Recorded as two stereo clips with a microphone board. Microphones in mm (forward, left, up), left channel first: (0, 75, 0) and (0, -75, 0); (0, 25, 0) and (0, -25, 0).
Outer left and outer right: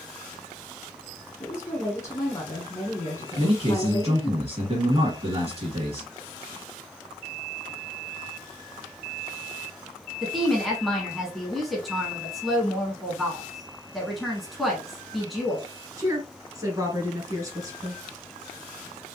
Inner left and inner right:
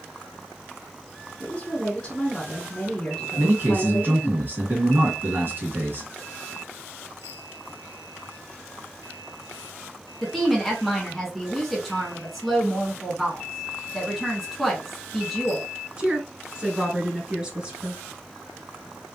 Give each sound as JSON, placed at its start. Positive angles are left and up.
{"t": 1.4, "sound": "a woman speaking", "side_deg": 20, "distance_m": 1.2}
{"t": 3.4, "sound": "a man speaking", "side_deg": -40, "distance_m": 2.0}
{"t": 10.2, "sound": "a woman speaking", "side_deg": 0, "distance_m": 1.0}
{"t": 16.0, "sound": "a woman speaking", "side_deg": -20, "distance_m": 1.6}